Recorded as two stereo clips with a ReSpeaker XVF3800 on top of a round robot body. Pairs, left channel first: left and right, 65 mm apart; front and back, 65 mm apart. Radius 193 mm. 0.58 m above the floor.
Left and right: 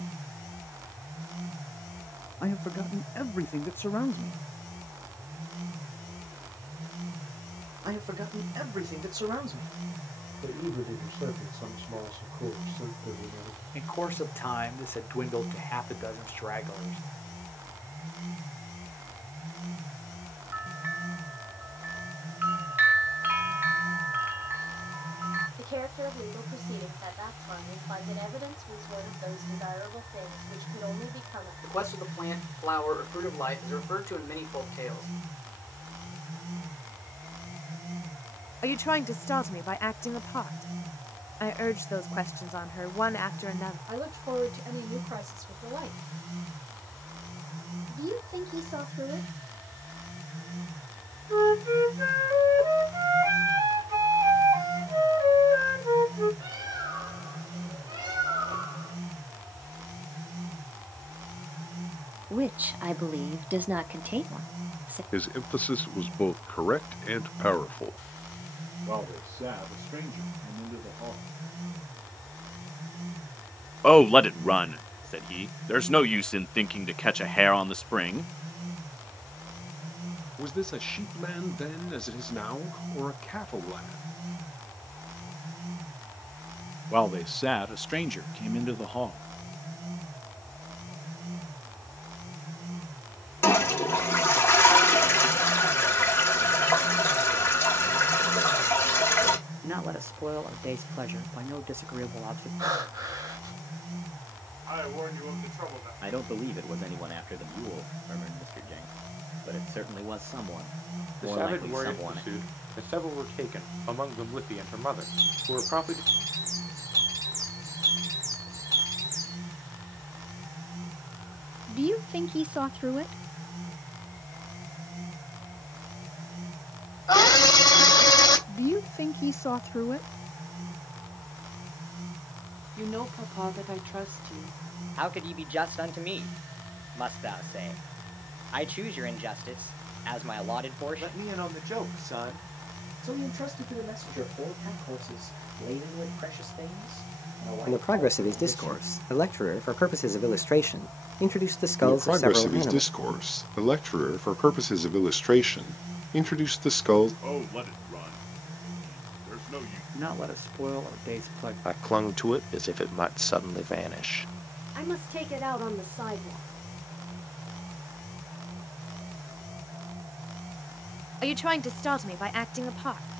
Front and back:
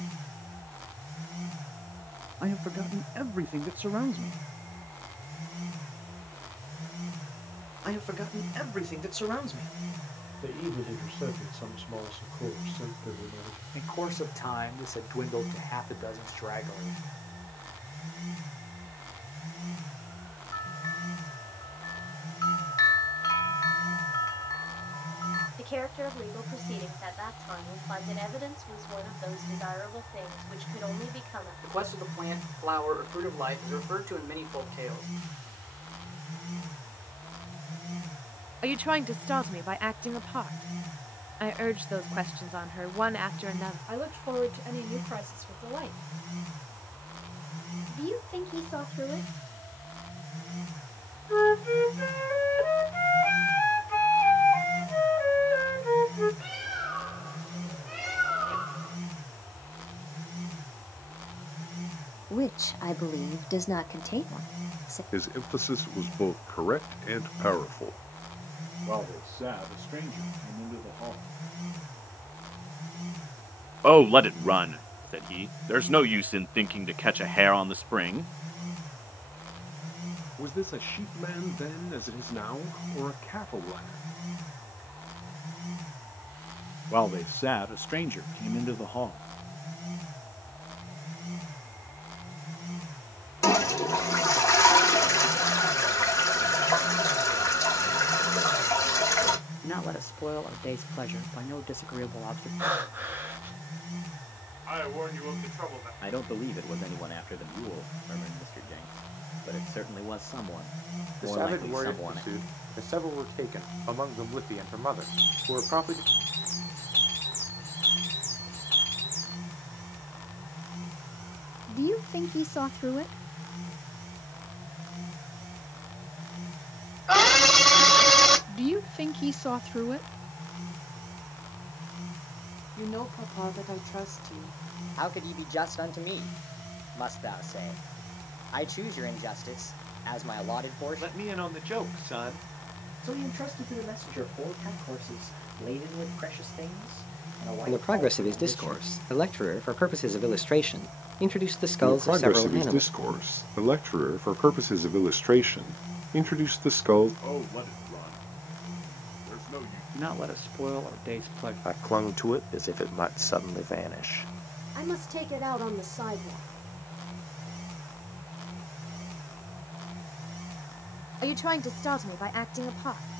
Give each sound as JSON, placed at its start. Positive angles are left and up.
{"t": 2.4, "sound": "a man speaking", "azimuth_deg": 130, "distance_m": 0.7}
{"t": 7.8, "sound": "a man speaking", "azimuth_deg": -85, "distance_m": 4.0}
{"t": 10.4, "sound": "a man speaking", "azimuth_deg": -90, "distance_m": 4.5}
{"t": 13.7, "sound": "a man speaking", "azimuth_deg": 35, "distance_m": 2.5}
{"t": 20.5, "sound": "a bell", "azimuth_deg": -30, "distance_m": 1.9}
{"t": 25.6, "sound": "a woman speaking", "azimuth_deg": -85, "distance_m": 5.0}
{"t": 31.6, "sound": "a man speaking", "azimuth_deg": 135, "distance_m": 3.5}
{"t": 38.6, "sound": "a woman speaking", "azimuth_deg": 120, "distance_m": 0.8}
{"t": 43.9, "sound": "a woman speaking", "azimuth_deg": -125, "distance_m": 3.5}
{"t": 47.9, "sound": "a woman speaking", "azimuth_deg": -70, "distance_m": 5.5}
{"t": 51.3, "sound": "a flute", "azimuth_deg": -60, "distance_m": 5.5}
{"t": 56.4, "sound": "a bird", "azimuth_deg": -90, "distance_m": 4.0}
{"t": 62.3, "sound": "a woman speaking", "azimuth_deg": -30, "distance_m": 1.6}
{"t": 65.1, "sound": "a man speaking", "azimuth_deg": 30, "distance_m": 0.7}
{"t": 68.9, "sound": "a man speaking", "azimuth_deg": -120, "distance_m": 4.0}
{"t": 73.8, "sound": "a man speaking", "azimuth_deg": 155, "distance_m": 0.8}
{"t": 80.4, "sound": "a man speaking", "azimuth_deg": 15, "distance_m": 1.3}
{"t": 86.9, "sound": "a man speaking", "azimuth_deg": 5, "distance_m": 1.0}
{"t": 93.4, "sound": "a toilet flushing", "azimuth_deg": 35, "distance_m": 3.5}
{"t": 99.6, "sound": "a man speaking", "azimuth_deg": -45, "distance_m": 1.5}
{"t": 102.6, "sound": "breathing", "azimuth_deg": -120, "distance_m": 3.5}
{"t": 104.7, "sound": "a man speaking", "azimuth_deg": -115, "distance_m": 5.5}
{"t": 106.0, "sound": "a man speaking", "azimuth_deg": -45, "distance_m": 1.0}
{"t": 111.2, "sound": "a man speaking", "azimuth_deg": -155, "distance_m": 1.5}
{"t": 115.0, "sound": "a bird", "azimuth_deg": -55, "distance_m": 4.0}
{"t": 121.7, "sound": "a woman speaking", "azimuth_deg": -25, "distance_m": 0.7}
{"t": 127.1, "sound": "a scream", "azimuth_deg": 85, "distance_m": 2.5}
{"t": 128.5, "sound": "a woman speaking", "azimuth_deg": 100, "distance_m": 0.6}
{"t": 132.8, "sound": "a woman speaking", "azimuth_deg": -30, "distance_m": 2.5}
{"t": 135.0, "sound": "a man speaking", "azimuth_deg": -25, "distance_m": 1.2}
{"t": 141.0, "sound": "a man speaking", "azimuth_deg": -115, "distance_m": 2.5}
{"t": 143.0, "sound": "a man speaking", "azimuth_deg": -120, "distance_m": 5.0}
{"t": 147.7, "sound": "a man speaking", "azimuth_deg": 65, "distance_m": 0.9}
{"t": 151.8, "sound": "a man speaking", "azimuth_deg": 175, "distance_m": 1.3}
{"t": 157.2, "sound": "a man speaking", "azimuth_deg": -15, "distance_m": 1.7}
{"t": 159.9, "sound": "a man speaking", "azimuth_deg": -125, "distance_m": 1.6}
{"t": 161.7, "sound": "a man speaking", "azimuth_deg": 10, "distance_m": 0.6}
{"t": 164.8, "sound": "a woman speaking", "azimuth_deg": -155, "distance_m": 2.0}
{"t": 171.2, "sound": "a woman speaking", "azimuth_deg": 5, "distance_m": 1.0}